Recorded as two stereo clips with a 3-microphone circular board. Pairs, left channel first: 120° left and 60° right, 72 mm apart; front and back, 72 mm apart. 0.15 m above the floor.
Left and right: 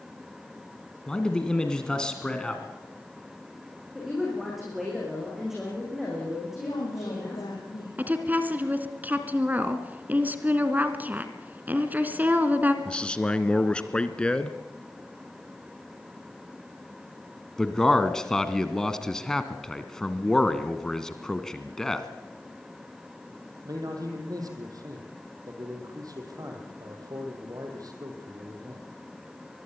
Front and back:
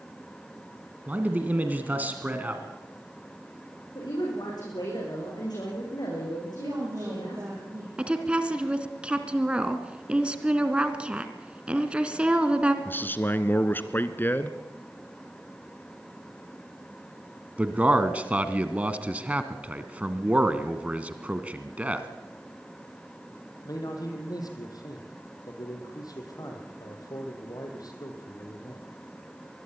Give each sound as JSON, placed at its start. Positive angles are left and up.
{"t": 1.1, "sound": "a man speaking", "azimuth_deg": 180, "distance_m": 1.7}
{"t": 4.0, "sound": "a woman speaking", "azimuth_deg": 25, "distance_m": 8.0}
{"t": 6.5, "sound": "a woman speaking", "azimuth_deg": 130, "distance_m": 7.0}
{"t": 8.0, "sound": "a woman speaking", "azimuth_deg": -115, "distance_m": 2.0}
{"t": 12.8, "sound": "a man speaking", "azimuth_deg": 45, "distance_m": 1.4}
{"t": 17.6, "sound": "a man speaking", "azimuth_deg": -175, "distance_m": 1.5}
{"t": 23.6, "sound": "a man speaking", "azimuth_deg": -30, "distance_m": 4.5}